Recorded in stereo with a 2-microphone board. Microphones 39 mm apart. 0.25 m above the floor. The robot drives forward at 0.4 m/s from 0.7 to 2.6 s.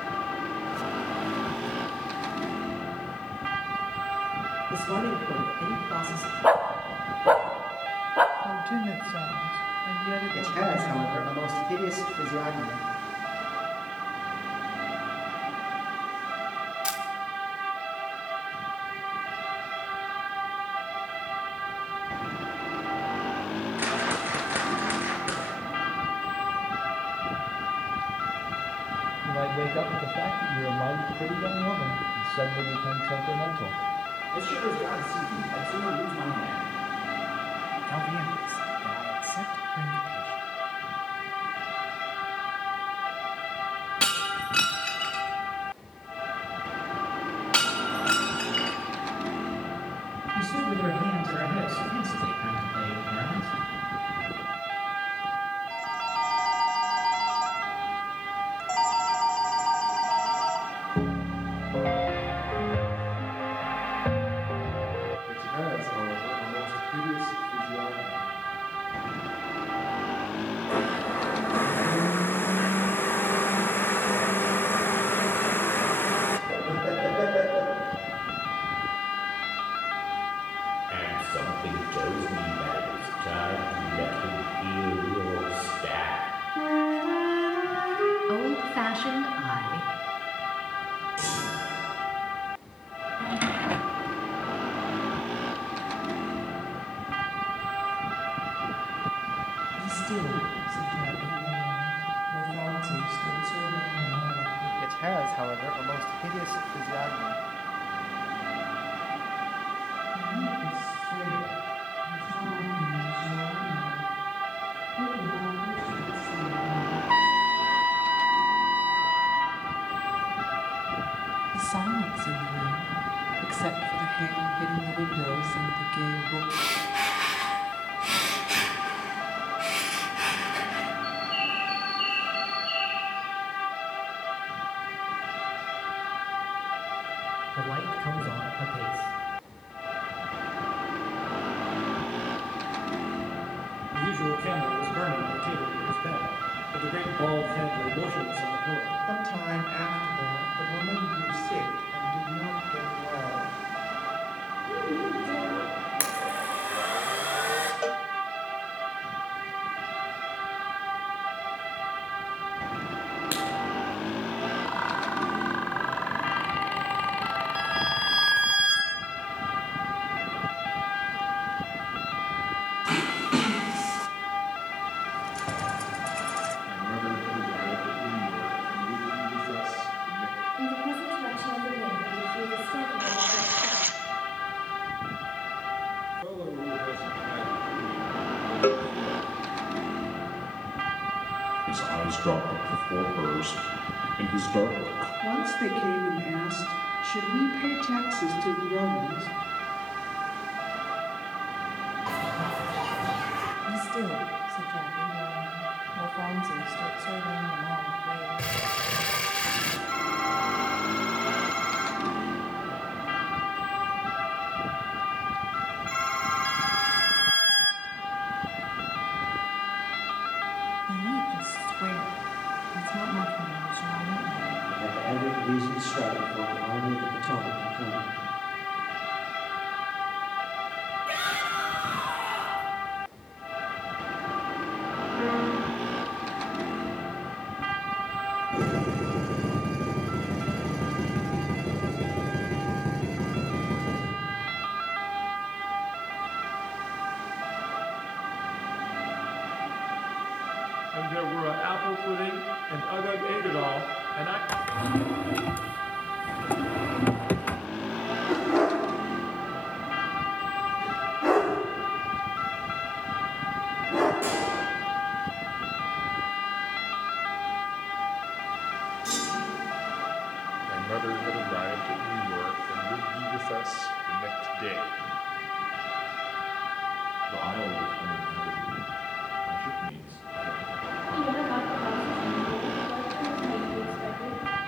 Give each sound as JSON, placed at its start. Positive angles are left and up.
{"t": 4.7, "sound": "a man speaking", "side_deg": -60, "distance_m": 5.5}
{"t": 6.4, "sound": "a dog barking", "side_deg": -40, "distance_m": 1.5}
{"t": 8.4, "sound": "a woman speaking", "side_deg": -40, "distance_m": 1.4}
{"t": 10.3, "sound": "a man speaking", "side_deg": -20, "distance_m": 4.5}
{"t": 16.8, "sound": "a camera shutter", "side_deg": -25, "distance_m": 1.6}
{"t": 23.8, "sound": "a whoosh", "side_deg": -65, "distance_m": 3.5}
{"t": 29.3, "sound": "a man speaking", "side_deg": 20, "distance_m": 1.6}
{"t": 34.3, "sound": "a man speaking", "side_deg": -80, "distance_m": 7.0}
{"t": 37.9, "sound": "a man speaking", "side_deg": 55, "distance_m": 1.8}
{"t": 44.0, "sound": "breaking glass", "side_deg": 20, "distance_m": 3.5}
{"t": 50.4, "sound": "a man speaking", "side_deg": 15, "distance_m": 5.0}
{"t": 55.7, "sound": "a phone ringing", "side_deg": 20, "distance_m": 3.0}
{"t": 61.0, "sound": "a piano", "side_deg": 40, "distance_m": 0.5}
{"t": 65.3, "sound": "a man speaking", "side_deg": -65, "distance_m": 5.5}
{"t": 70.7, "sound": "a blender", "side_deg": 65, "distance_m": 0.8}
{"t": 76.5, "sound": "laughter", "side_deg": -20, "distance_m": 7.5}
{"t": 80.9, "sound": "a man speaking", "side_deg": -50, "distance_m": 6.5}
{"t": 86.6, "sound": "a flute", "side_deg": -20, "distance_m": 3.0}
{"t": 88.3, "sound": "a woman speaking", "side_deg": -25, "distance_m": 3.0}
{"t": 91.2, "sound": "a chime", "side_deg": -80, "distance_m": 7.0}
{"t": 93.2, "sound": "a drawer", "side_deg": -45, "distance_m": 0.6}
{"t": 99.8, "sound": "a woman speaking", "side_deg": -10, "distance_m": 4.5}
{"t": 104.8, "sound": "a man speaking", "side_deg": -40, "distance_m": 1.2}
{"t": 110.1, "sound": "a woman speaking", "side_deg": -60, "distance_m": 9.0}
{"t": 117.1, "sound": "a trumpet", "side_deg": -45, "distance_m": 1.3}
{"t": 121.5, "sound": "a woman speaking", "side_deg": -5, "distance_m": 2.0}
{"t": 126.5, "sound": "breathing", "side_deg": -15, "distance_m": 2.0}
{"t": 131.0, "sound": "a bird", "side_deg": 25, "distance_m": 4.5}
{"t": 137.6, "sound": "a man speaking", "side_deg": 55, "distance_m": 2.5}
{"t": 143.9, "sound": "a man speaking", "side_deg": -60, "distance_m": 4.5}
{"t": 149.1, "sound": "a woman speaking", "side_deg": 15, "distance_m": 4.5}
{"t": 154.7, "sound": "a woman speaking", "side_deg": -40, "distance_m": 9.5}
{"t": 156.0, "sound": "a blender", "side_deg": -55, "distance_m": 2.5}
{"t": 157.8, "sound": "a cowbell", "side_deg": -25, "distance_m": 0.7}
{"t": 163.3, "sound": "writing", "side_deg": -60, "distance_m": 3.5}
{"t": 164.7, "sound": "a rattle", "side_deg": 50, "distance_m": 2.5}
{"t": 167.6, "sound": "a violin", "side_deg": -35, "distance_m": 4.0}
{"t": 172.8, "sound": "throat clearing", "side_deg": -10, "distance_m": 1.0}
{"t": 175.1, "sound": "keys jangling", "side_deg": 20, "distance_m": 0.9}
{"t": 176.7, "sound": "a man speaking", "side_deg": 10, "distance_m": 3.5}
{"t": 180.6, "sound": "a woman speaking", "side_deg": -70, "distance_m": 8.0}
{"t": 183.0, "sound": "tearing paper", "side_deg": -60, "distance_m": 0.8}
{"t": 186.1, "sound": "a man speaking", "side_deg": -70, "distance_m": 4.5}
{"t": 188.6, "sound": "a cowbell", "side_deg": 60, "distance_m": 1.2}
{"t": 191.7, "sound": "a man speaking", "side_deg": -15, "distance_m": 3.5}
{"t": 195.2, "sound": "a woman speaking", "side_deg": 15, "distance_m": 4.5}
{"t": 202.1, "sound": "a bell", "side_deg": 5, "distance_m": 1.5}
{"t": 203.7, "sound": "a woman speaking", "side_deg": -5, "distance_m": 1.5}
{"t": 208.4, "sound": "crumpling", "side_deg": 25, "distance_m": 1.4}
{"t": 209.9, "sound": "a phone ringing", "side_deg": 30, "distance_m": 3.5}
{"t": 216.4, "sound": "a violin", "side_deg": 55, "distance_m": 0.8}
{"t": 220.9, "sound": "a woman speaking", "side_deg": 50, "distance_m": 1.9}
{"t": 224.7, "sound": "a man speaking", "side_deg": -15, "distance_m": 9.0}
{"t": 231.1, "sound": "a shout", "side_deg": -45, "distance_m": 5.0}
{"t": 235.2, "sound": "a piano", "side_deg": -40, "distance_m": 4.0}
{"t": 238.5, "sound": "a drill", "side_deg": -30, "distance_m": 9.5}
{"t": 250.9, "sound": "a man speaking", "side_deg": -60, "distance_m": 2.5}
{"t": 254.5, "sound": "a drawer", "side_deg": 50, "distance_m": 0.5}
{"t": 258.3, "sound": "a dog barking", "side_deg": -5, "distance_m": 8.5}
{"t": 264.2, "sound": "a gunshot", "side_deg": -70, "distance_m": 3.5}
{"t": 269.1, "sound": "a clunk", "side_deg": -20, "distance_m": 8.0}
{"t": 270.7, "sound": "a man speaking", "side_deg": -15, "distance_m": 1.5}
{"t": 277.3, "sound": "a man speaking", "side_deg": -50, "distance_m": 4.0}
{"t": 281.1, "sound": "a woman speaking", "side_deg": -55, "distance_m": 10.0}